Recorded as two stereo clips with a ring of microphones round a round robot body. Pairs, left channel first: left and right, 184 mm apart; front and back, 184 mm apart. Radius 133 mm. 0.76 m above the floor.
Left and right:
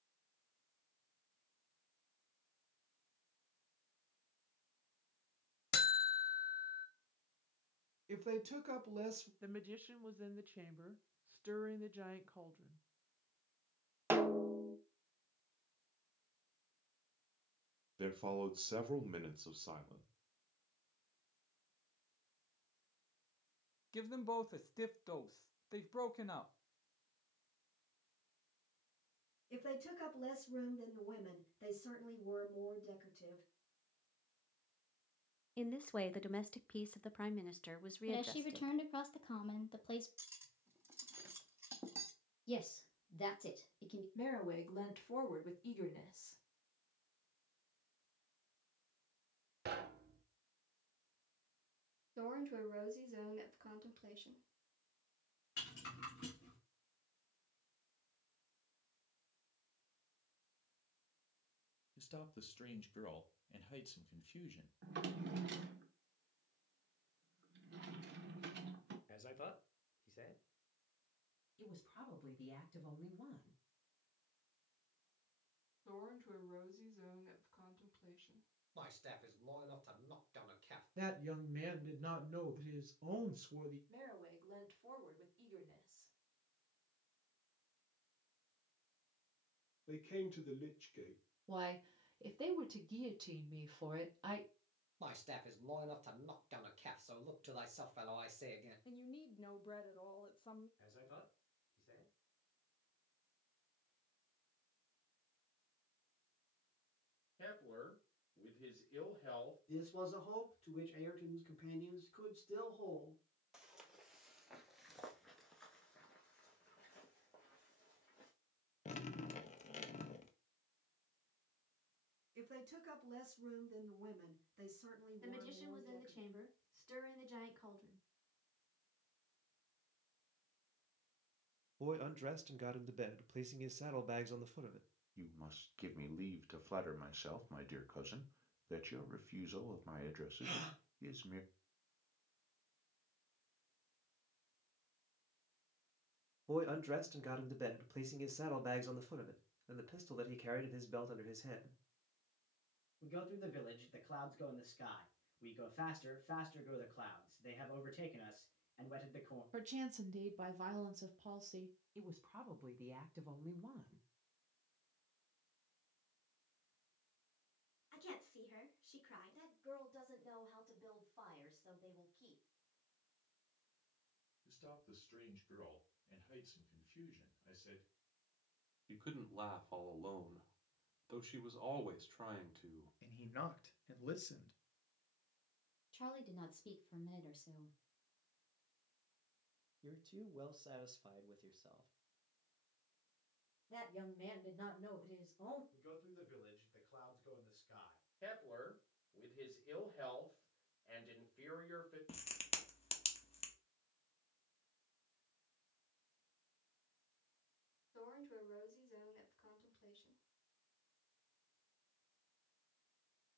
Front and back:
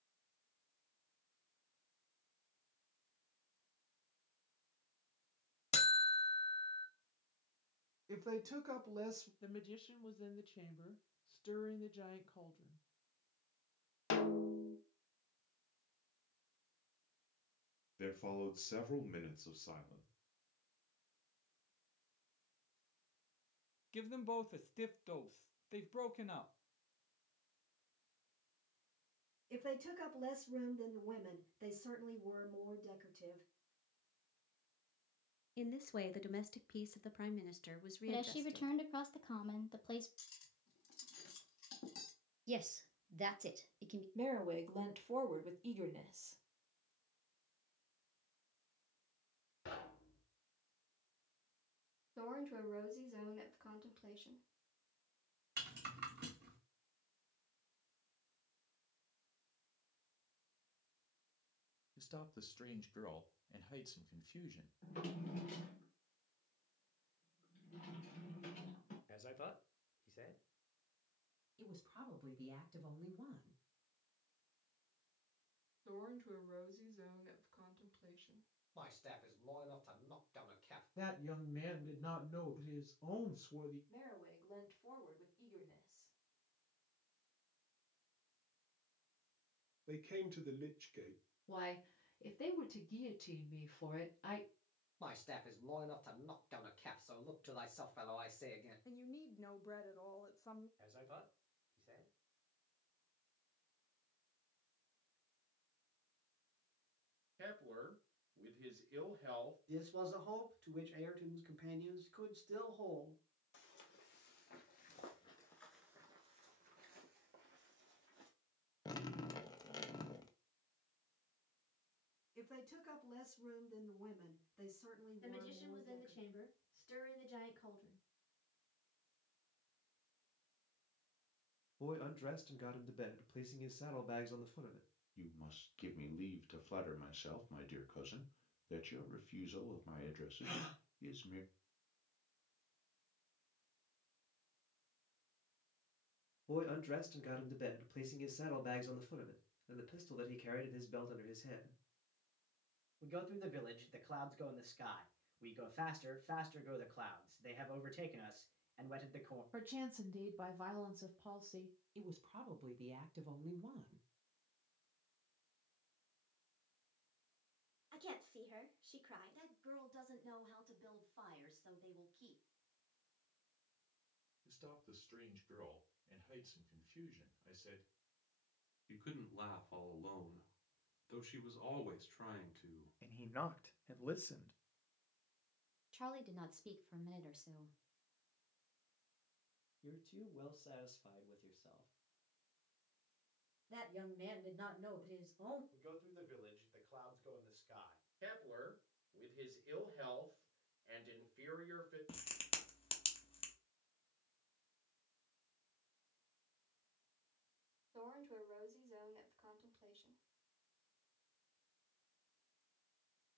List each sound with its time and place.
5.7 s a buzzer: 55° left, 1.0 m
8.1 s a woman speaking: 120° right, 0.7 m
9.4 s a woman speaking: 20° right, 0.5 m
14.1 s a snare drum: 10° right, 0.6 m
18.0 s a man speaking: 30° right, 0.9 m
23.9 s a man speaking: 25° left, 0.6 m
29.5 s a woman speaking: 145° left, 1.6 m
35.6 s a woman speaking: 10° left, 0.5 m
38.1 s a woman speaking: 50° left, 0.7 m
40.2 s cutlery clinking: 10° right, 0.8 m
42.5 s a woman speaking: 145° left, 0.7 m
44.1 s a woman speaking: 125° left, 1.1 m
49.6 s knocking: 50° right, 0.5 m
52.2 s a woman speaking: 95° right, 1.2 m
55.6 s a rattle: 145° left, 1.6 m
62.0 s a man speaking: 55° left, 0.7 m
64.8 s a drawer: 65° right, 0.6 m
69.1 s a man speaking: 45° left, 0.9 m
71.6 s a woman speaking: 115° left, 2.5 m
75.8 s a woman speaking: 165° left, 2.5 m
78.8 s a man speaking: 90° right, 1.5 m
81.0 s a woman speaking: 70° right, 0.8 m
83.9 s a woman speaking: 80° right, 1.8 m
89.9 s a man speaking: 150° left, 1.7 m
91.5 s a woman speaking: 30° right, 1.1 m
95.0 s a man speaking: 80° right, 1.2 m
98.8 s a woman speaking: 55° left, 0.7 m
100.8 s a man speaking: 115° left, 1.9 m
107.4 s a man speaking: 160° left, 1.3 m
109.7 s a man speaking: 155° left, 1.8 m
113.5 s footsteps: 5° right, 1.4 m; by 118.3 s 175° left, 1.6 m
118.8 s dripping: 60° left, 0.5 m
122.3 s a woman speaking: 85° right, 1.8 m
125.2 s a woman speaking: 10° right, 1.9 m
131.8 s a man speaking: 55° right, 0.7 m
135.2 s a man speaking: 20° right, 0.9 m
140.4 s a gasp: 75° right, 1.0 m
146.5 s a man speaking: 20° right, 1.0 m
153.0 s a man speaking: 145° left, 1.7 m
159.5 s a woman speaking: 105° right, 0.7 m
161.9 s a woman speaking: 160° right, 0.5 m
167.9 s a woman speaking: 115° left, 1.4 m
169.3 s a woman speaking: 170° right, 1.5 m
174.4 s a man speaking: 120° left, 1.8 m
178.9 s a man speaking: 25° right, 1.4 m
183.0 s a man speaking: 80° left, 0.7 m
185.9 s a woman speaking: 100° left, 1.0 m
189.8 s a man speaking: 40° right, 0.8 m
193.7 s a woman speaking: 170° left, 1.7 m
195.7 s a man speaking: 125° left, 2 m
198.2 s a man speaking: 175° left, 1.7 m
202.1 s a crack: 50° left, 0.8 m
207.9 s a woman speaking: 120° left, 2 m